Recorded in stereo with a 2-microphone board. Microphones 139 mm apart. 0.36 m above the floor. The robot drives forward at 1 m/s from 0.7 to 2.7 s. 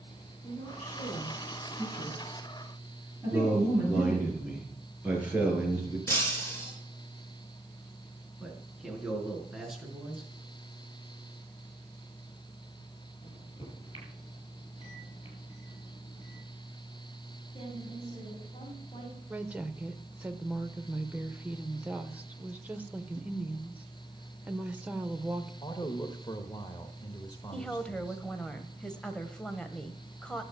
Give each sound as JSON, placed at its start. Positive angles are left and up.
{"t": 0.4, "sound": "a woman speaking", "side_deg": 25, "distance_m": 6.5}
{"t": 1.8, "sound": "a woman speaking", "side_deg": -20, "distance_m": 7.0}
{"t": 3.3, "sound": "a man speaking", "side_deg": -10, "distance_m": 6.0}
{"t": 6.1, "sound": "breaking glass", "side_deg": 20, "distance_m": 4.0}
{"t": 8.4, "sound": "a man speaking", "side_deg": -5, "distance_m": 5.0}
{"t": 13.2, "sound": "a microwave", "side_deg": 35, "distance_m": 7.0}
{"t": 17.5, "sound": "a woman speaking", "side_deg": 35, "distance_m": 3.0}
{"t": 19.3, "sound": "a woman speaking", "side_deg": -10, "distance_m": 1.0}
{"t": 25.6, "sound": "a man speaking", "side_deg": 30, "distance_m": 1.1}
{"t": 27.5, "sound": "a woman speaking", "side_deg": 5, "distance_m": 1.4}